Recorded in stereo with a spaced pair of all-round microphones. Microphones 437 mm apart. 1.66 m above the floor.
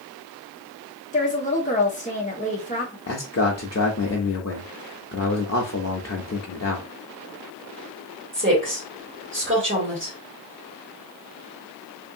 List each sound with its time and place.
1.1 s a woman speaking: 15° left (ahead or behind), 1.0 m
3.1 s a man speaking: 35° left (ahead or behind), 0.5 m
8.3 s a woman speaking: 25° right (ahead or behind), 1.7 m